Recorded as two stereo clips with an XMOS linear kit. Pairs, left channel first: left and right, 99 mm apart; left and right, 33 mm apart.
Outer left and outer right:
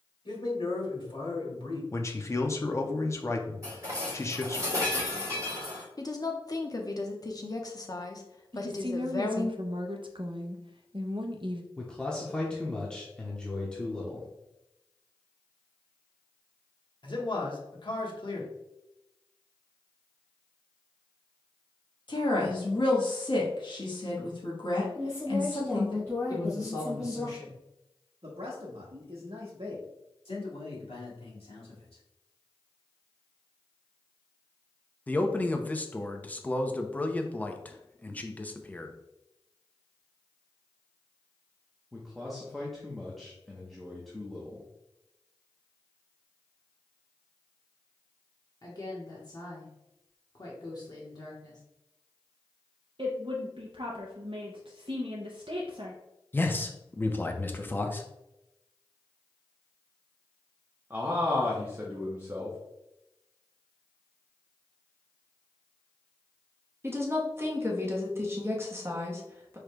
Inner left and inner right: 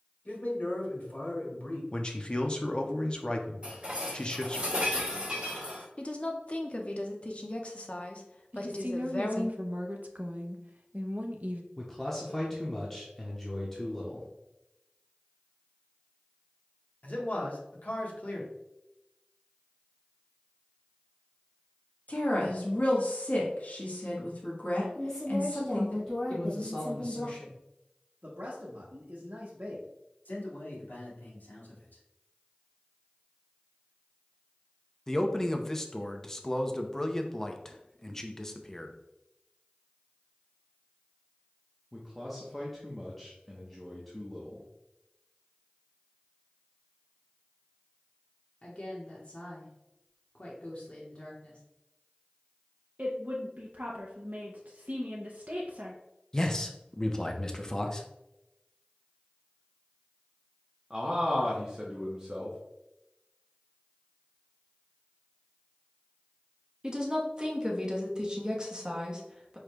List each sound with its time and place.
0.2 s a man speaking: 55° left (ahead or behind), 1.6 m
1.9 s a man speaking: 30° left (ahead or behind), 0.6 m
3.6 s dishes clattering: 35° right (ahead or behind), 2 m
6.0 s a woman speaking: 40° left (ahead or behind), 0.7 m
8.5 s a woman speaking: 55° right (ahead or behind), 0.7 m
11.8 s a man speaking: 10° left (ahead or behind), 0.8 m
17.0 s a man speaking: 55° left (ahead or behind), 1.2 m
22.1 s a woman speaking: 55° left (ahead or behind), 1.2 m
24.9 s a woman speaking: 20° left (ahead or behind), 2.5 m
26.3 s a man speaking: 40° left (ahead or behind), 2.5 m
28.2 s a man speaking: 70° right (ahead or behind), 1.0 m
30.2 s a man speaking: 75° left (ahead or behind), 2 m
35.1 s a man speaking: 15° left (ahead or behind), 0.6 m
41.9 s a man speaking: centre (ahead or behind), 0.8 m
48.6 s a woman speaking: 40° left (ahead or behind), 1.0 m
53.0 s a woman speaking: 55° right (ahead or behind), 0.6 m
56.3 s a man speaking: 20° left (ahead or behind), 0.7 m
60.9 s a man speaking: 20° right (ahead or behind), 0.8 m
66.8 s a woman speaking: 25° right (ahead or behind), 1.0 m